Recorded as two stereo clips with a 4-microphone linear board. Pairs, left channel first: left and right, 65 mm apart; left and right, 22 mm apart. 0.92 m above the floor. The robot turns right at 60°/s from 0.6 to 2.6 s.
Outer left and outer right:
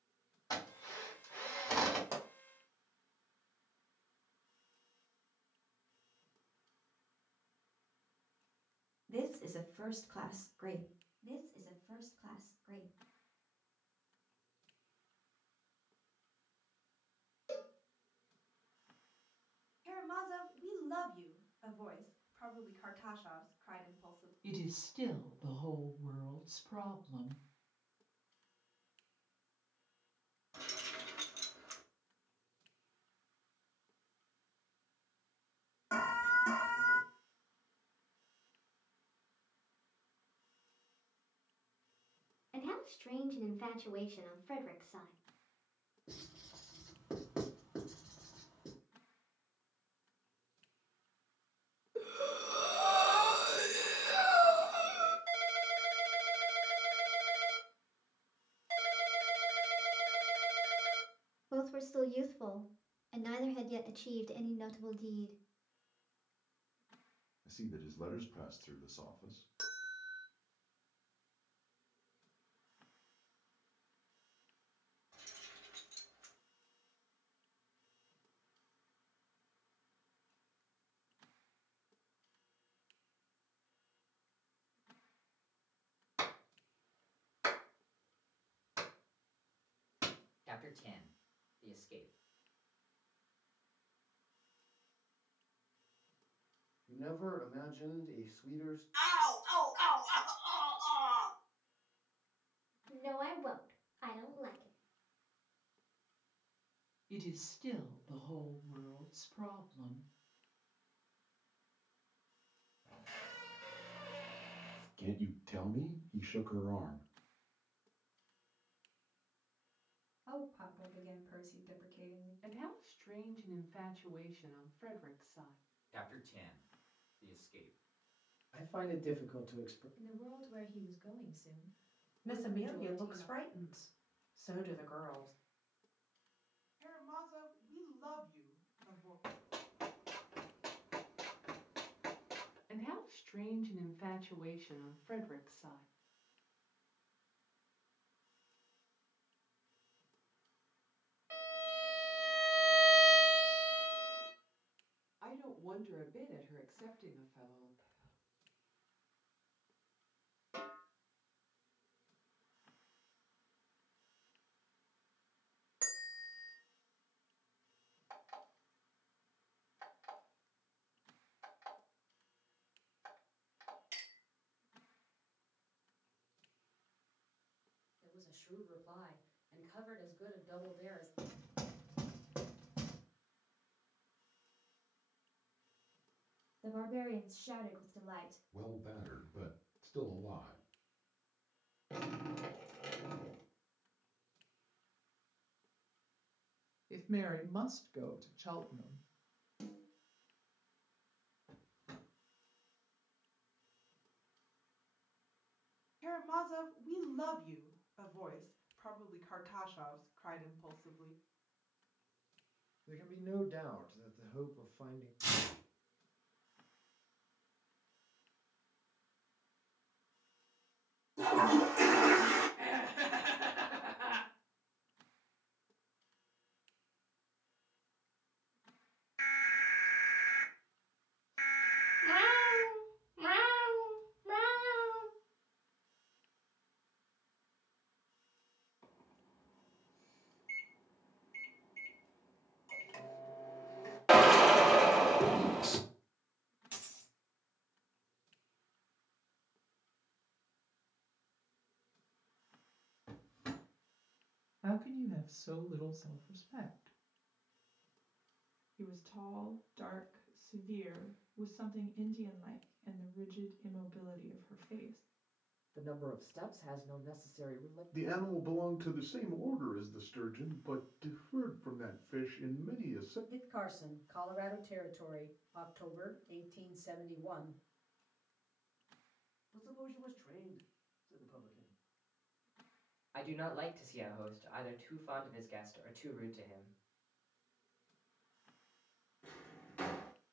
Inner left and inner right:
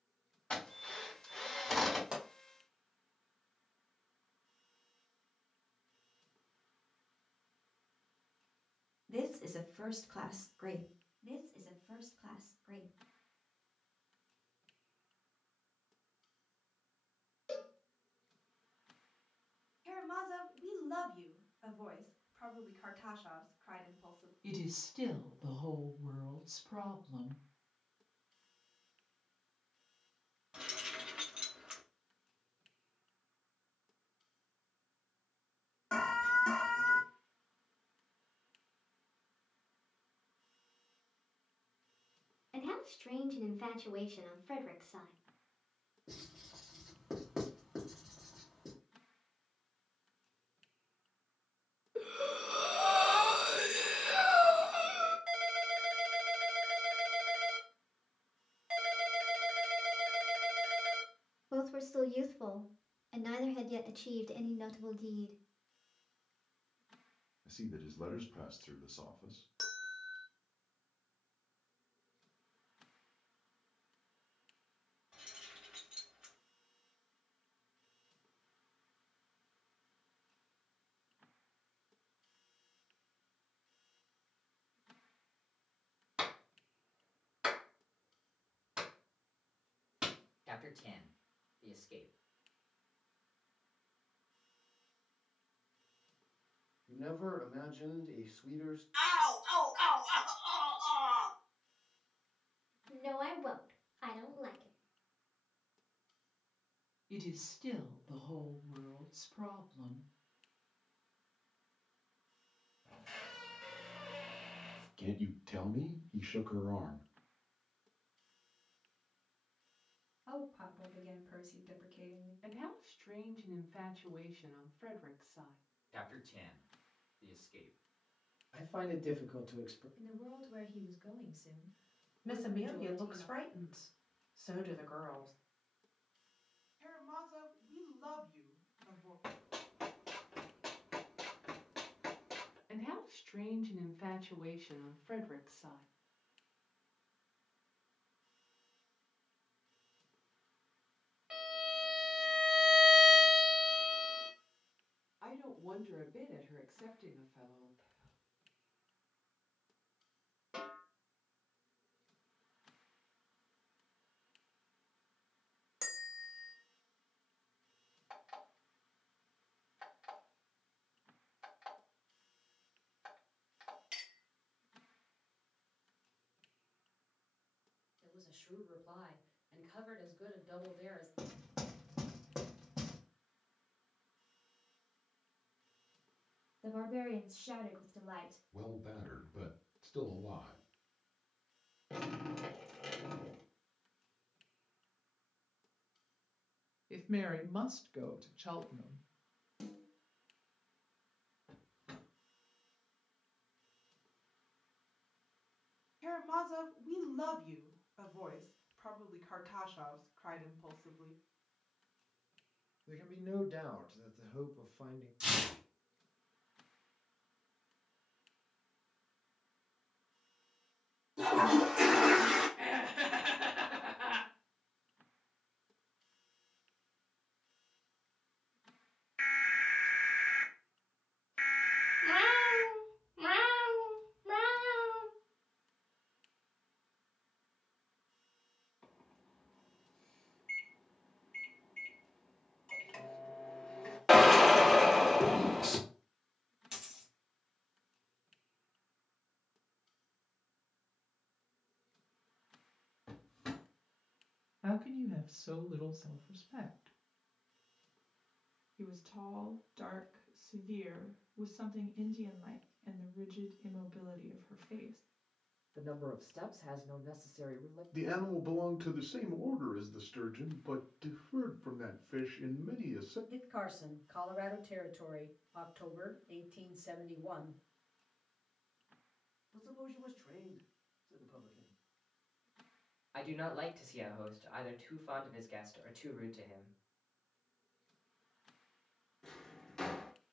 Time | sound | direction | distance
0.5 | a drill | 80° left | 1.6 m
2.1 | a pop | 45° right (ahead or behind) | 1.2 m
9.1 | a woman speaking | 30° right (ahead or behind) | 1.1 m
11.2 | a woman speaking | 55° right (ahead or behind) | 1.5 m
17.5 | a cowbell | 45° left (ahead or behind) | 0.8 m
19.9 | a woman speaking | 5° right (ahead or behind) | 1.5 m
24.4 | a woman speaking | 20° right (ahead or behind) | 0.9 m
30.5 | keys jangling | 55° right (ahead or behind) | 0.7 m
35.9 | an alarm | 35° left (ahead or behind) | 0.5 m
42.5 | a woman speaking | 20° left (ahead or behind) | 0.8 m
46.1 | writing | 10° right (ahead or behind) | 1.0 m
52.0 | breathing | 55° right (ahead or behind) | 0.9 m
55.3 | a ringtone | 65° right (ahead or behind) | 1.3 m
61.5 | a woman speaking | 5° left (ahead or behind) | 0.6 m
67.5 | a man speaking | 45° left (ahead or behind) | 0.5 m
69.6 | a bell | 15° right (ahead or behind) | 0.5 m
75.1 | keys jangling | 60° right (ahead or behind) | 1.5 m
86.2 | a clap | 45° right (ahead or behind) | 1.8 m
90.5 | a man speaking | centre (ahead or behind) | 1.1 m
96.9 | a man speaking | 40° left (ahead or behind) | 0.9 m
98.9 | a shout | 40° right (ahead or behind) | 1.3 m
102.9 | a woman speaking | 40° right (ahead or behind) | 1.5 m
107.1 | a woman speaking | 10° right (ahead or behind) | 0.8 m
112.8 | a squeak | 5° left (ahead or behind) | 1.2 m
115.0 | a man speaking | 45° right (ahead or behind) | 0.8 m
120.3 | a woman speaking | 45° right (ahead or behind) | 1.8 m
122.4 | a woman speaking | 5° right (ahead or behind) | 0.9 m
125.9 | a man speaking | 5° left (ahead or behind) | 1.3 m
128.5 | a man speaking | 15° left (ahead or behind) | 1.4 m
130.0 | a woman speaking | 10° right (ahead or behind) | 1.1 m
132.2 | a woman speaking | 35° left (ahead or behind) | 0.9 m
136.8 | a woman speaking | 50° right (ahead or behind) | 1.6 m
139.2 | running footsteps | 5° right (ahead or behind) | 1.5 m
142.7 | a woman speaking | 15° left (ahead or behind) | 0.8 m
151.3 | a violin | 45° right (ahead or behind) | 1.0 m
155.2 | a woman speaking | 10° right (ahead or behind) | 0.7 m
157.8 | whispering | 55° right (ahead or behind) | 1.2 m
160.5 | a snare drum | 40° right (ahead or behind) | 1.6 m
165.8 | a bell | 25° right (ahead or behind) | 0.8 m
168.1 | an alarm clock | 45° right (ahead or behind) | 1.3 m
173.9 | a clink | 45° right (ahead or behind) | 1.2 m
178.0 | a woman speaking | 40° right (ahead or behind) | 1.8 m
181.2 | knocking | 20° right (ahead or behind) | 1.0 m
186.6 | a woman speaking | 60° right (ahead or behind) | 0.7 m
188.5 | a man speaking | 45° right (ahead or behind) | 1.8 m
191.9 | dripping | 10° left (ahead or behind) | 0.9 m
196.9 | a woman speaking | 60° right (ahead or behind) | 0.6 m
199.6 | a snare drum | 10° left (ahead or behind) | 0.7 m
201.5 | a drawer | 60° right (ahead or behind) | 0.9 m
206.0 | a woman speaking | 10° left (ahead or behind) | 0.7 m
212.9 | a man speaking | 25° right (ahead or behind) | 0.7 m
215.2 | tearing paper | 55° right (ahead or behind) | 1.5 m
221.2 | a toilet flushing | 50° right (ahead or behind) | 1.0 m
222.6 | laughter | 45° right (ahead or behind) | 0.9 m
229.2 | an alarm | 65° left (ahead or behind) | 0.7 m
232.0 | a cat meowing | 25° right (ahead or behind) | 1.2 m
238.8 | a microwave | 55° left (ahead or behind) | 0.8 m
244.1 | a drill | 5° right (ahead or behind) | 0.5 m
246.7 | a dropped coin | 30° right (ahead or behind) | 1.1 m
253.1 | a drawer | 15° left (ahead or behind) | 0.8 m
254.6 | a woman speaking | 45° right (ahead or behind) | 0.5 m
258.8 | a woman speaking | 30° right (ahead or behind) | 0.8 m
265.8 | a woman speaking | 40° right (ahead or behind) | 1.0 m
267.9 | a man speaking | 35° right (ahead or behind) | 1.1 m
273.3 | a woman speaking | 65° right (ahead or behind) | 1.3 m
279.5 | a man speaking | 20° left (ahead or behind) | 1.3 m
283.1 | a man speaking | 30° right (ahead or behind) | 1.4 m
289.2 | a drawer | 25° left (ahead or behind) | 0.7 m